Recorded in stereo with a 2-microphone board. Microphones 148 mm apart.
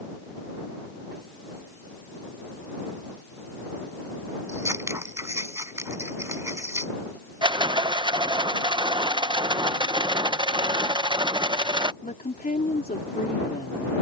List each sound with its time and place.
4.5 s scissors: 20° right (ahead or behind)
7.4 s a rattle: 30° right (ahead or behind)
12.0 s a woman speaking: 75° left (ahead or behind)